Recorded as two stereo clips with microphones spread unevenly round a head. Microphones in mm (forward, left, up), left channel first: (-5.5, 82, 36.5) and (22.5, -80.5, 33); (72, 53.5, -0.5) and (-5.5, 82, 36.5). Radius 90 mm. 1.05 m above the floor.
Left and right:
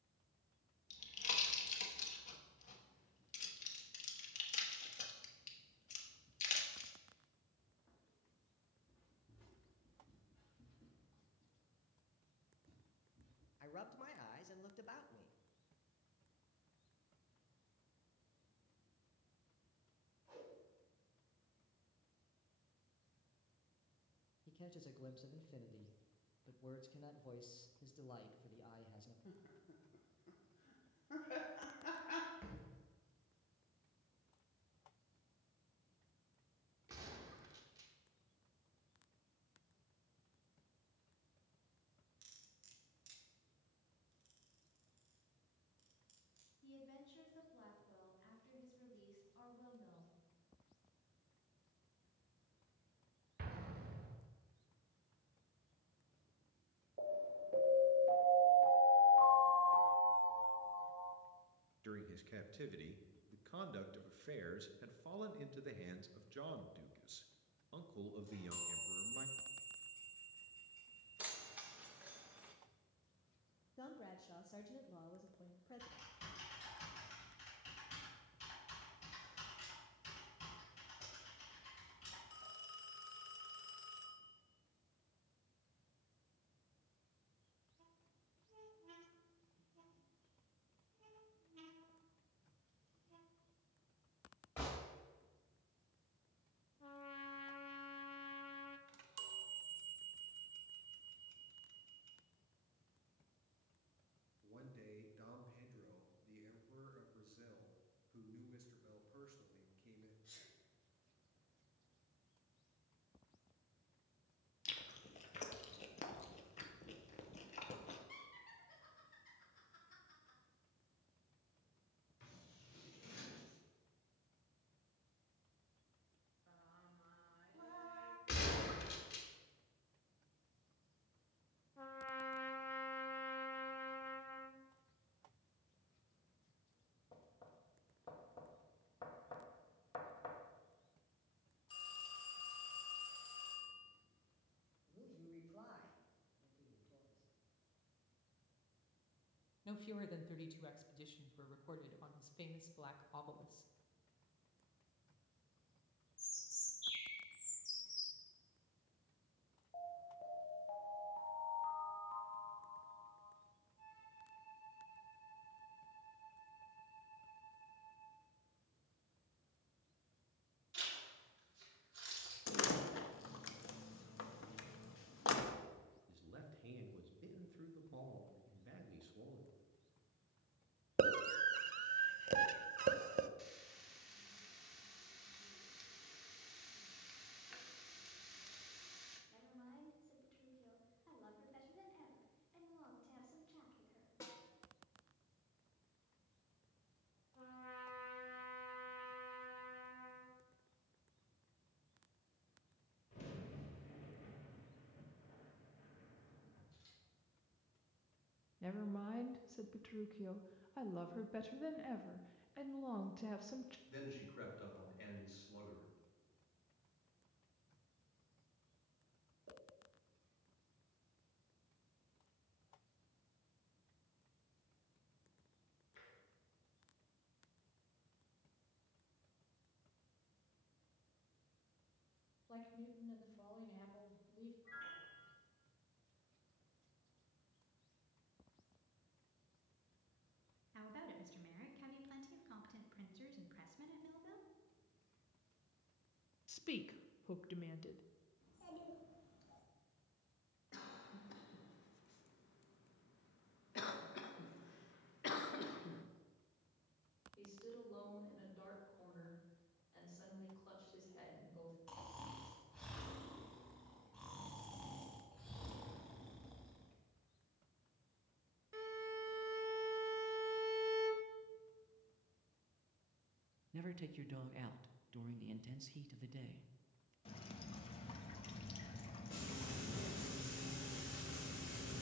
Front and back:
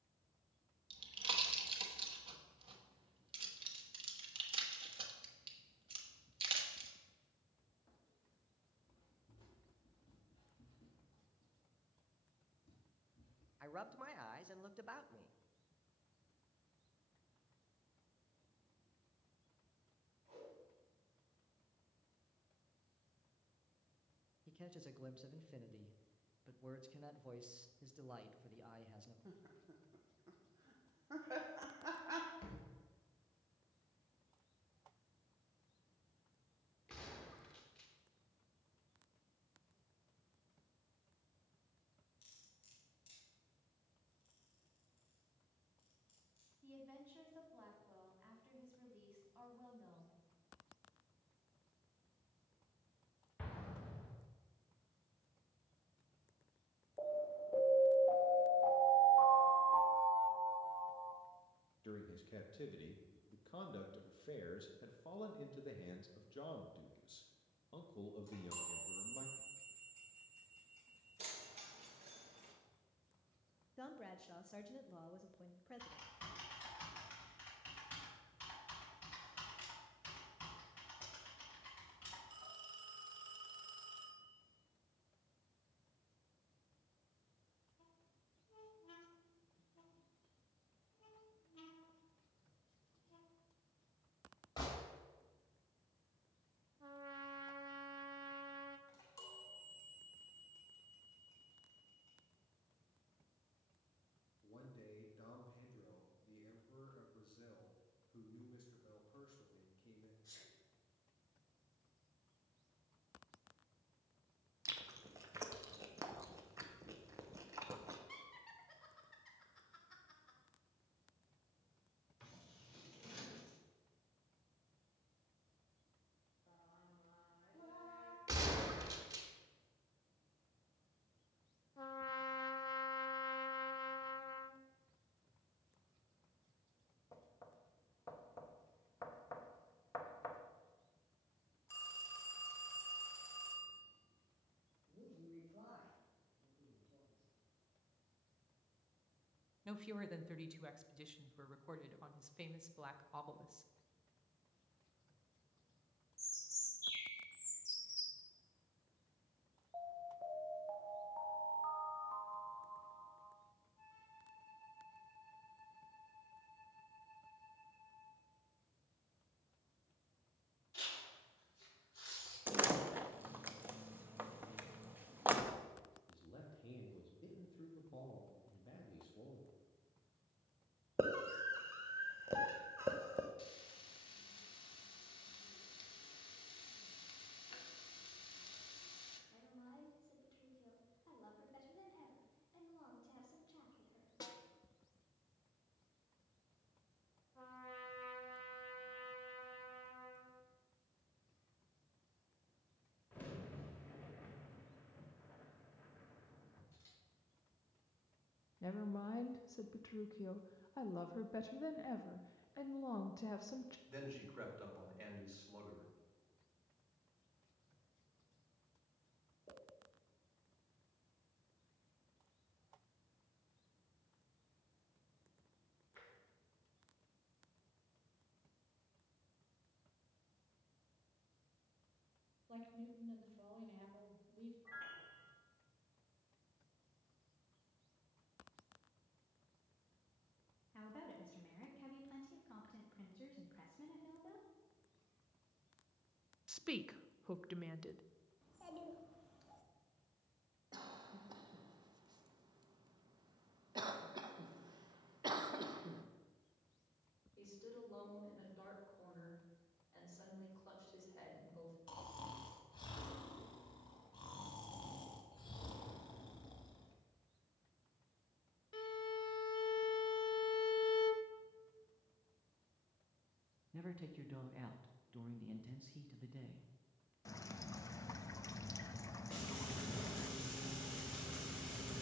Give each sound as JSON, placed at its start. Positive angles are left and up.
{"t": 0.9, "sound": "a pop", "azimuth_deg": 150, "distance_m": 1.0}
{"t": 7.6, "sound": "footsteps", "azimuth_deg": 30, "distance_m": 4.0}
{"t": 13.6, "sound": "a man speaking", "azimuth_deg": 70, "distance_m": 0.6}
{"t": 20.3, "sound": "a whoosh", "azimuth_deg": -155, "distance_m": 2.5}
{"t": 24.5, "sound": "a man speaking", "azimuth_deg": 55, "distance_m": 0.7}
{"t": 29.2, "sound": "laughter", "azimuth_deg": 95, "distance_m": 1.0}
{"t": 32.4, "sound": "a thud", "azimuth_deg": 0, "distance_m": 2.0}
{"t": 36.9, "sound": "a gunshot", "azimuth_deg": -140, "distance_m": 0.7}
{"t": 42.2, "sound": "cutlery clinking", "azimuth_deg": -65, "distance_m": 1.3}
{"t": 46.6, "sound": "a woman speaking", "azimuth_deg": 85, "distance_m": 3.0}
{"t": 53.4, "sound": "an explosion", "azimuth_deg": -80, "distance_m": 1.1}
{"t": 57.0, "sound": "an alarm", "azimuth_deg": -100, "distance_m": 2.5}
{"t": 61.8, "sound": "a man speaking", "azimuth_deg": -60, "distance_m": 0.7}
{"t": 68.3, "sound": "a chime", "azimuth_deg": 30, "distance_m": 4.5}
{"t": 71.2, "sound": "keys jangling", "azimuth_deg": -160, "distance_m": 0.7}
{"t": 73.8, "sound": "a woman speaking", "azimuth_deg": 40, "distance_m": 0.6}
{"t": 75.8, "sound": "typing on a keyboard", "azimuth_deg": 50, "distance_m": 4.5}
{"t": 82.3, "sound": "a phone ringing", "azimuth_deg": 130, "distance_m": 0.9}
{"t": 87.8, "sound": "a squeak", "azimuth_deg": -25, "distance_m": 0.6}
{"t": 94.6, "sound": "a gunshot", "azimuth_deg": 25, "distance_m": 3.5}
{"t": 96.8, "sound": "a trumpet", "azimuth_deg": 115, "distance_m": 0.6}
{"t": 98.9, "sound": "a chime", "azimuth_deg": -95, "distance_m": 0.7}
{"t": 104.4, "sound": "a man speaking", "azimuth_deg": -50, "distance_m": 1.4}
{"t": 110.2, "sound": "a sneeze", "azimuth_deg": 15, "distance_m": 3.5}
{"t": 114.7, "sound": "chewing", "azimuth_deg": 90, "distance_m": 0.9}
{"t": 118.1, "sound": "laughter", "azimuth_deg": 60, "distance_m": 3.5}
{"t": 122.2, "sound": "scissors", "azimuth_deg": 65, "distance_m": 4.0}
{"t": 126.5, "sound": "singing", "azimuth_deg": -70, "distance_m": 0.9}
{"t": 128.3, "sound": "a gunshot", "azimuth_deg": 130, "distance_m": 1.4}
{"t": 131.8, "sound": "a trumpet", "azimuth_deg": 20, "distance_m": 0.5}
{"t": 137.1, "sound": "knocking", "azimuth_deg": 35, "distance_m": 1.0}
{"t": 141.7, "sound": "a phone ringing", "azimuth_deg": 40, "distance_m": 1.7}
{"t": 144.9, "sound": "a man speaking", "azimuth_deg": -155, "distance_m": 2.5}
{"t": 149.7, "sound": "a woman speaking", "azimuth_deg": 55, "distance_m": 0.6}
{"t": 156.2, "sound": "a bird", "azimuth_deg": 35, "distance_m": 3.5}
{"t": 159.7, "sound": "an alarm", "azimuth_deg": 100, "distance_m": 1.3}
{"t": 163.8, "sound": "a flute", "azimuth_deg": 40, "distance_m": 4.5}
{"t": 170.7, "sound": "a zipper", "azimuth_deg": -85, "distance_m": 3.0}
{"t": 172.5, "sound": "a door slam", "azimuth_deg": 100, "distance_m": 0.7}
{"t": 176.1, "sound": "a man speaking", "azimuth_deg": -65, "distance_m": 1.2}
{"t": 181.0, "sound": "a scream", "azimuth_deg": -120, "distance_m": 0.5}
{"t": 183.4, "sound": "frying", "azimuth_deg": 10, "distance_m": 1.0}
{"t": 189.3, "sound": "a woman speaking", "azimuth_deg": 15, "distance_m": 3.0}
{"t": 194.2, "sound": "a snare drum", "azimuth_deg": 35, "distance_m": 0.9}
{"t": 197.3, "sound": "a trumpet", "azimuth_deg": 45, "distance_m": 3.0}
{"t": 203.1, "sound": "a crack", "azimuth_deg": 50, "distance_m": 1.6}
{"t": 206.7, "sound": "a camera shutter", "azimuth_deg": 35, "distance_m": 4.0}
{"t": 208.6, "sound": "a woman speaking", "azimuth_deg": 10, "distance_m": 0.6}
{"t": 213.9, "sound": "a man speaking", "azimuth_deg": 85, "distance_m": 2.5}
{"t": 219.5, "sound": "a pop", "azimuth_deg": -80, "distance_m": 1.4}
{"t": 225.9, "sound": "tapping", "azimuth_deg": 50, "distance_m": 3.0}
{"t": 232.5, "sound": "a woman speaking", "azimuth_deg": 170, "distance_m": 1.5}
{"t": 234.7, "sound": "a piano", "azimuth_deg": 90, "distance_m": 2.5}
{"t": 240.7, "sound": "a woman speaking", "azimuth_deg": -95, "distance_m": 1.3}
{"t": 246.5, "sound": "a woman speaking", "azimuth_deg": 60, "distance_m": 0.5}
{"t": 248.4, "sound": "a child speaking", "azimuth_deg": 70, "distance_m": 1.8}
{"t": 250.7, "sound": "a cough", "azimuth_deg": 115, "distance_m": 0.9}
{"t": 257.4, "sound": "a woman speaking", "azimuth_deg": 35, "distance_m": 4.5}
{"t": 261.9, "sound": "snoring", "azimuth_deg": 15, "distance_m": 1.2}
{"t": 268.7, "sound": "a violin", "azimuth_deg": -10, "distance_m": 0.6}
{"t": 273.7, "sound": "a man speaking", "azimuth_deg": -110, "distance_m": 0.6}
{"t": 277.2, "sound": "dripping", "azimuth_deg": 40, "distance_m": 0.5}
{"t": 279.3, "sound": "frying", "azimuth_deg": 65, "distance_m": 4.0}